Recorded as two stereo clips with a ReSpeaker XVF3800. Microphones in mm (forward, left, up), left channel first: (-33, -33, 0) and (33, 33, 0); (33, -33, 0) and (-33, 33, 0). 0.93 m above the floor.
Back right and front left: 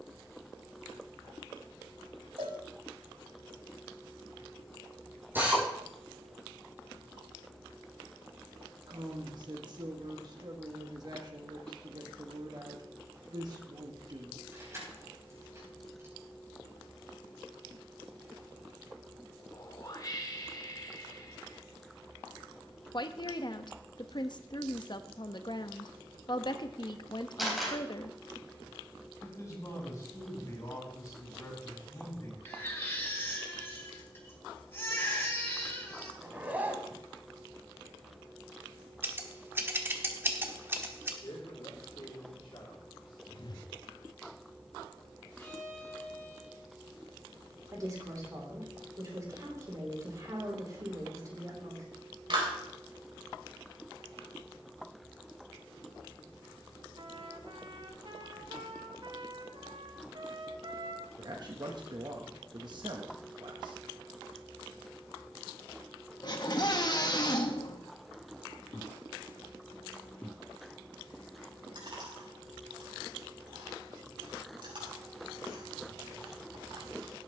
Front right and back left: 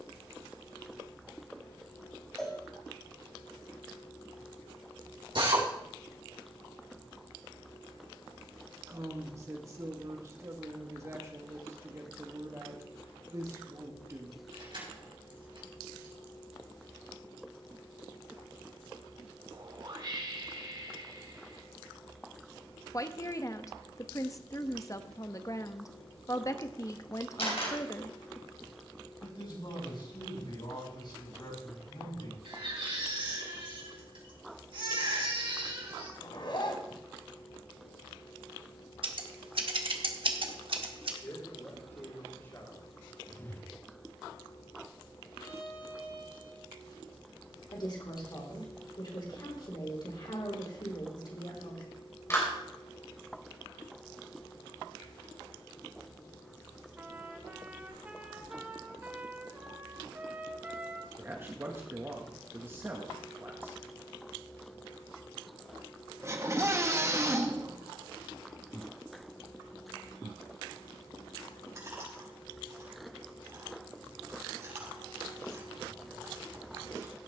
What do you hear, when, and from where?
2.4 s a cowbell: 40° left, 5 m
5.3 s a drill: 110° left, 4 m
8.9 s a woman speaking: 80° left, 1.8 m
14.5 s keys jangling: 105° left, 4 m
19.5 s a whoosh: 175° left, 1.4 m
22.9 s a woman speaking: 100° right, 0.8 m
27.4 s a camera shutter: 45° right, 3.5 m
29.2 s a man speaking: 75° right, 5 m
32.5 s a baby crying: 160° left, 3.5 m
36.2 s a zipper: 25° right, 1.4 m
39.0 s scissors: 110° left, 1.2 m
41.2 s a man speaking: 90° right, 3 m
43.3 s a whoosh: 110° right, 0.6 m
45.4 s a violin: 70° right, 7.5 m
47.7 s a woman speaking: 5° right, 3.5 m
52.3 s a clap: 15° left, 3.5 m
57.0 s a trumpet: 65° left, 1.1 m
61.2 s a man speaking: 75° left, 1.3 m
66.2 s a scream: 170° right, 1.6 m
71.8 s chewing: 75° left, 6.5 m